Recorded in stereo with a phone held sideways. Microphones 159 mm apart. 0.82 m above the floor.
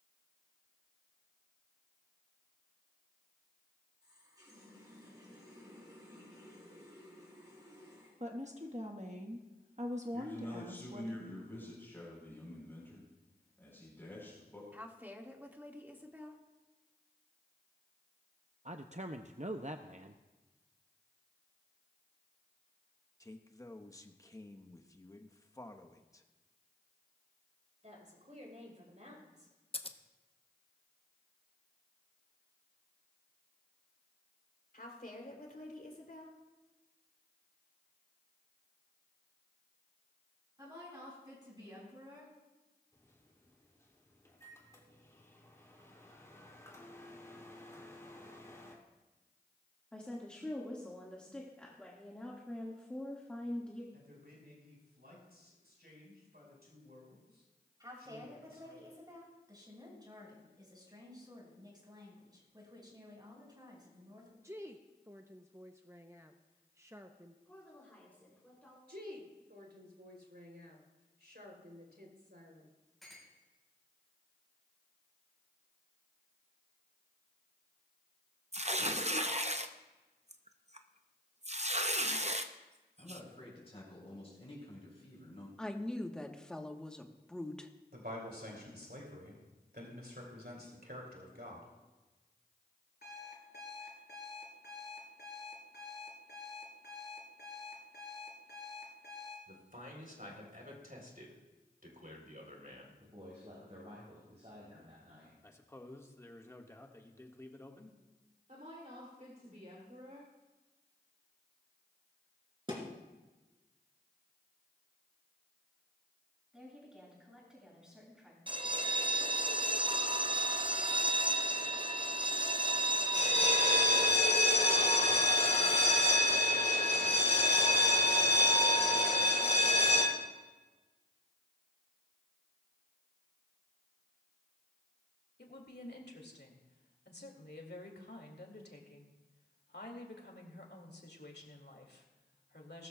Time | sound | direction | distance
4.0 | a running tap | 20° right (ahead or behind) | 6 m
8.2 | a woman speaking | 45° right (ahead or behind) | 1.2 m
10.1 | a man speaking | 15° left (ahead or behind) | 4 m
14.7 | a woman speaking | 10° right (ahead or behind) | 1.5 m
18.6 | a man speaking | 45° right (ahead or behind) | 0.5 m
23.2 | a man speaking | 20° left (ahead or behind) | 0.9 m
27.8 | a woman speaking | 45° right (ahead or behind) | 4 m
29.7 | scissors | 35° left (ahead or behind) | 0.7 m
34.7 | a woman speaking | 60° left (ahead or behind) | 3 m
40.6 | a woman speaking | 25° right (ahead or behind) | 7 m
42.9 | a microwave | 20° left (ahead or behind) | 2.5 m
49.9 | a woman speaking | 5° left (ahead or behind) | 1.5 m
53.9 | a man speaking | 75° right (ahead or behind) | 5 m
57.8 | a woman speaking | 20° right (ahead or behind) | 4.5 m
59.5 | a woman speaking | 25° right (ahead or behind) | 5 m
64.4 | a woman speaking | 15° right (ahead or behind) | 0.6 m
67.5 | a woman speaking | 10° left (ahead or behind) | 3 m
68.9 | a woman speaking | 75° right (ahead or behind) | 3 m
73.0 | a clink | centre (ahead or behind) | 4.5 m
78.5 | tearing paper | 40° right (ahead or behind) | 0.7 m
83.0 | a man speaking | 35° left (ahead or behind) | 4 m
85.6 | a woman speaking | 5° left (ahead or behind) | 1.1 m
87.9 | a man speaking | 65° right (ahead or behind) | 2.5 m
93.0 | an alarm clock | 80° left | 4 m
99.5 | a man speaking | 55° right (ahead or behind) | 3.5 m
103.0 | a man speaking | 40° right (ahead or behind) | 5 m
105.4 | a man speaking | 15° left (ahead or behind) | 1.3 m
108.5 | a woman speaking | 50° right (ahead or behind) | 2.5 m
112.7 | a thud | 30° right (ahead or behind) | 3 m
116.5 | a woman speaking | 5° right (ahead or behind) | 6.5 m
118.5 | a bell | 30° right (ahead or behind) | 0.6 m
123.1 | a bell | 45° left (ahead or behind) | 4.5 m
135.4 | a woman speaking | 80° left | 2.5 m